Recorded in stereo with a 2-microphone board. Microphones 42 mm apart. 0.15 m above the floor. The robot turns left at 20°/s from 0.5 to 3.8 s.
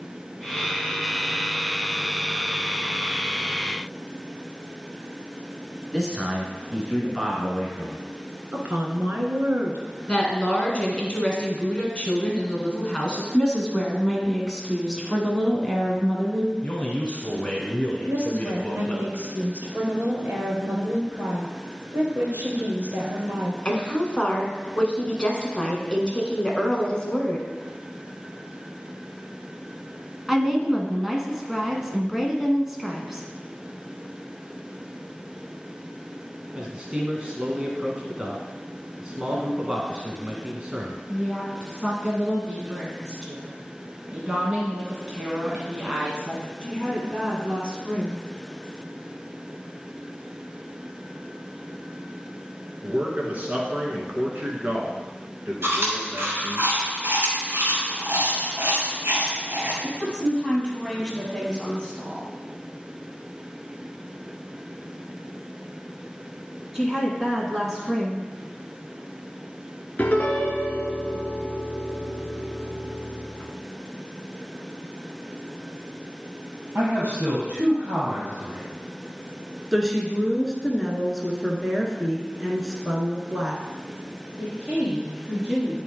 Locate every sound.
5.9 s a man speaking: 5° left (ahead or behind), 1.5 m
8.5 s a woman speaking: 45° right (ahead or behind), 1.4 m
10.1 s a woman speaking: 20° left (ahead or behind), 1.6 m
13.3 s a woman speaking: 10° left (ahead or behind), 1.6 m
16.6 s a man speaking: 25° left (ahead or behind), 1.6 m
18.1 s a woman speaking: 60° right (ahead or behind), 2.5 m
23.6 s a woman speaking: 25° left (ahead or behind), 1.4 m
30.3 s a woman speaking: 5° right (ahead or behind), 1.1 m
36.5 s a man speaking: 25° right (ahead or behind), 1.1 m
41.1 s a woman speaking: 20° right (ahead or behind), 1.4 m
46.6 s a woman speaking: 15° left (ahead or behind), 3.5 m
52.8 s a man speaking: 35° right (ahead or behind), 1.8 m
55.6 s chewing: 60° right (ahead or behind), 2.5 m
59.8 s a woman speaking: 15° left (ahead or behind), 3.5 m
66.7 s a woman speaking: 10° right (ahead or behind), 1.5 m
70.0 s a piano: 45° left (ahead or behind), 0.9 m
76.8 s a man speaking: 50° right (ahead or behind), 2.5 m
79.7 s a woman speaking: centre (ahead or behind), 1.4 m
84.4 s a woman speaking: 5° right (ahead or behind), 2.5 m